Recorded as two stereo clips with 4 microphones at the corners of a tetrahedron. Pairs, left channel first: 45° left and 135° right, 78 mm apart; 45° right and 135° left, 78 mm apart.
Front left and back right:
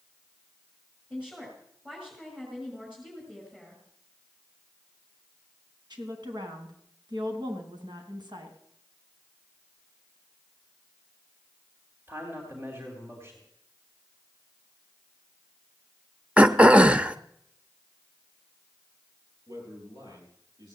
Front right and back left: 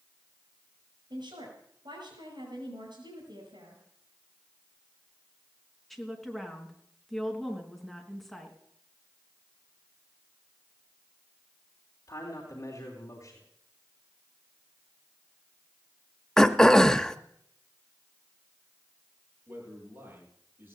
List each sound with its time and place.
1.1 s a woman speaking: 145° left, 5.5 m
5.9 s a woman speaking: 130° right, 3.5 m
12.1 s a man speaking: 85° right, 3 m
16.4 s throat clearing: 105° right, 0.7 m
19.5 s a man speaking: 160° right, 8.5 m